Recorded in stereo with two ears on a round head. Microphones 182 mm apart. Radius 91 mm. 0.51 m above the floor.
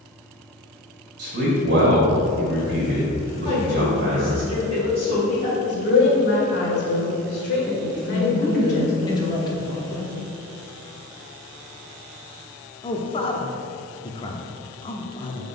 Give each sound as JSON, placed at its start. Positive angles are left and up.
{"t": 1.2, "sound": "a man speaking", "side_deg": -50, "distance_m": 1.8}
{"t": 3.5, "sound": "a woman speaking", "side_deg": 25, "distance_m": 1.8}
{"t": 5.7, "sound": "a woman speaking", "side_deg": 50, "distance_m": 2.0}
{"t": 8.1, "sound": "a woman speaking", "side_deg": 20, "distance_m": 0.9}
{"t": 12.8, "sound": "a man speaking", "side_deg": 25, "distance_m": 0.7}